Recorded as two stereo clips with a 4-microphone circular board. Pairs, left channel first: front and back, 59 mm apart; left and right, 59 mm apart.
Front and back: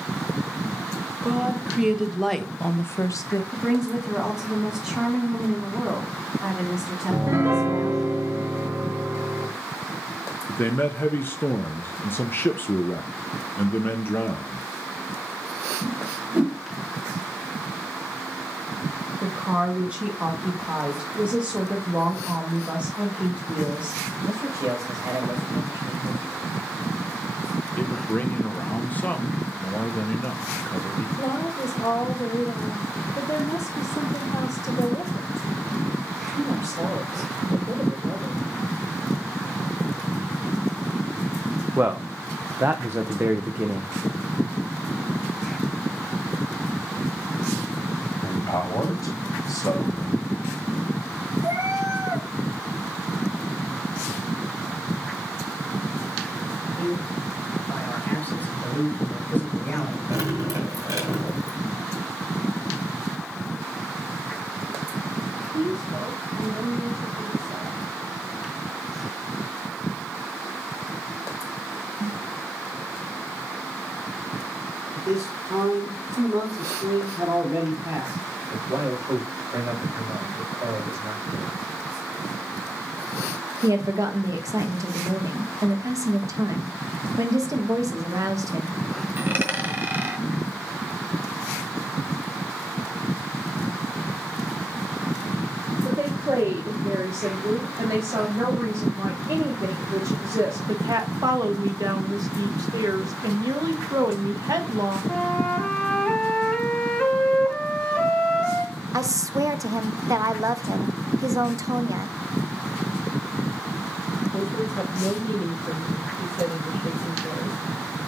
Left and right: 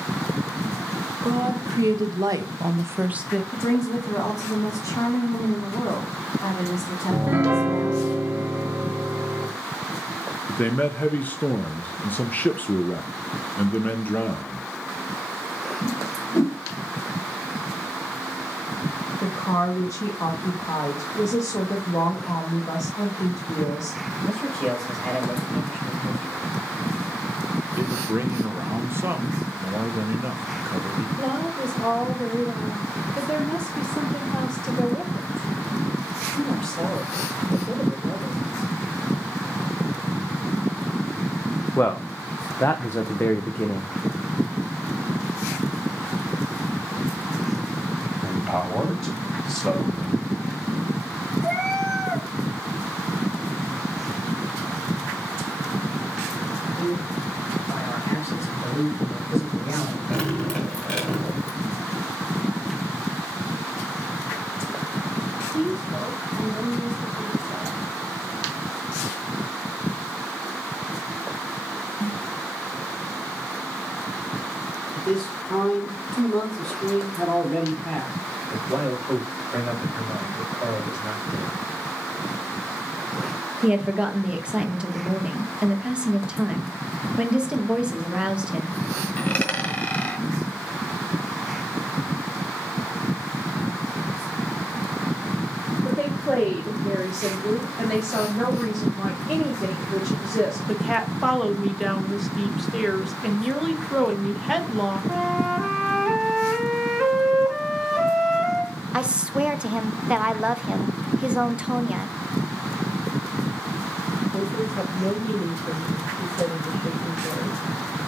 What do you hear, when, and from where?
1.2 s a woman speaking: 115° right, 1.6 m; by 3.4 s 5° right, 0.8 m
3.5 s a woman speaking: 95° left, 2.0 m
7.1 s a piano: 145° right, 0.9 m
10.5 s a man speaking: 40° left, 0.6 m
15.8 s a whoosh: 120° left, 0.9 m
19.2 s a woman speaking: 115° left, 1.3 m
24.2 s a man speaking: 170° left, 4 m
27.8 s a man speaking: 55° right, 0.8 m
31.2 s a woman speaking: 15° left, 3 m
36.2 s a woman speaking: 170° left, 5 m
41.8 s a man speaking: 135° left, 0.6 m
48.2 s a man speaking: straight ahead, 3 m
51.4 s a cat meowing: straight behind, 3.5 m
56.8 s a man speaking: 50° left, 4 m
60.1 s dripping: 165° left, 5 m
65.3 s a woman speaking: 170° right, 0.8 m
72.0 s a snare drum: 140° left, 0.9 m
75.0 s a man speaking: 170° left, 3.5 m
78.5 s a man speaking: 165° right, 4 m
83.6 s a woman speaking: 165° right, 1.2 m
89.2 s a dropped coin: 140° left, 1.3 m
95.8 s a woman speaking: straight behind, 3 m
100.7 s a woman speaking: straight behind, 1.1 m
105.1 s a flute: 20° right, 1.1 m
108.9 s a woman speaking: 160° right, 0.5 m
114.3 s a woman speaking: 40° left, 1.7 m